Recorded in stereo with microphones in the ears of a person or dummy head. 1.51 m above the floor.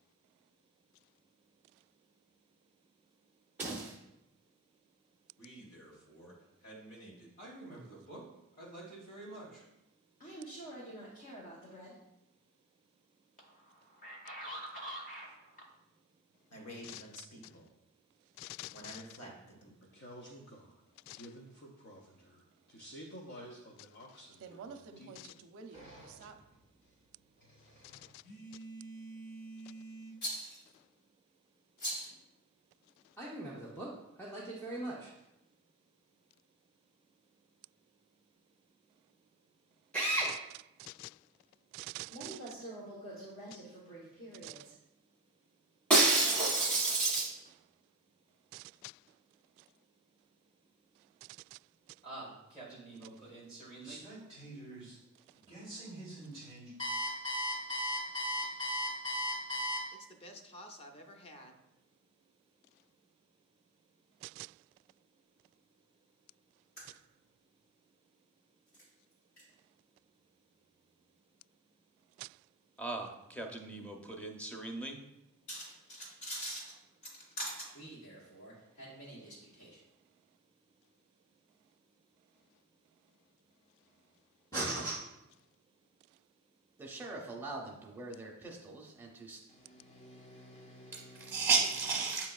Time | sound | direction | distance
3.6 | a door slam | 5° right (ahead or behind) | 0.6 m
5.4 | a man speaking | 85° left | 1.5 m
7.4 | a man speaking | 45° left (ahead or behind) | 2 m
10.2 | a woman speaking | 45° left (ahead or behind) | 0.8 m
13.4 | a man speaking | 40° left (ahead or behind) | 0.9 m
16.5 | a man speaking | 80° left | 1.2 m
19.8 | a man speaking | 60° left (ahead or behind) | 0.6 m
24.4 | a woman speaking | 75° right (ahead or behind) | 0.5 m
25.7 | a sliding door | 50° left (ahead or behind) | 1.2 m
28.2 | a phone buzzing | 50° left (ahead or behind) | 1.5 m
30.2 | a rattle | 50° left (ahead or behind) | 0.8 m
33.2 | a man speaking | 15° left (ahead or behind) | 0.6 m
39.9 | a drill | 10° left (ahead or behind) | 0.9 m
42.1 | a woman speaking | 40° left (ahead or behind) | 1.1 m
45.9 | breaking glass | 10° left (ahead or behind) | 1.0 m
52.0 | a man speaking | 25° left (ahead or behind) | 2.0 m
53.8 | a man speaking | 30° left (ahead or behind) | 2.5 m
56.8 | an alarm clock | 35° left (ahead or behind) | 1.5 m
59.9 | a man speaking | 30° left (ahead or behind) | 0.6 m
66.8 | a crack | 50° left (ahead or behind) | 2 m
72.8 | a man speaking | 5° left (ahead or behind) | 0.5 m
75.5 | cutlery clinking | 60° left (ahead or behind) | 1.9 m
77.7 | a man speaking | 75° left (ahead or behind) | 1.7 m
84.5 | breathing | 15° left (ahead or behind) | 1.2 m
86.8 | a man speaking | 10° right (ahead or behind) | 0.6 m
89.5 | a microwave | 30° left (ahead or behind) | 0.5 m
90.9 | a hiss | 10° right (ahead or behind) | 0.7 m